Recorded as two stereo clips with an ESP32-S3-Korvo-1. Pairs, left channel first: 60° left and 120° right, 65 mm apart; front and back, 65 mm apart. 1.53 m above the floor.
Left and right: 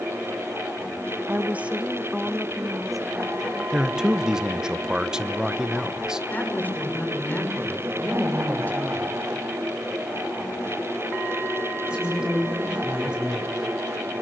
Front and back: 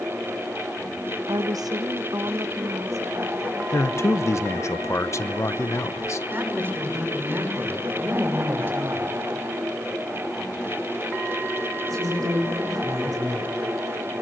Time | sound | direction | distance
1.3 | a woman speaking | straight behind | 0.8 m
3.7 | a man speaking | 45° right | 0.9 m
6.3 | a woman speaking | 120° left | 6.5 m
11.9 | a woman speaking | 165° left | 4 m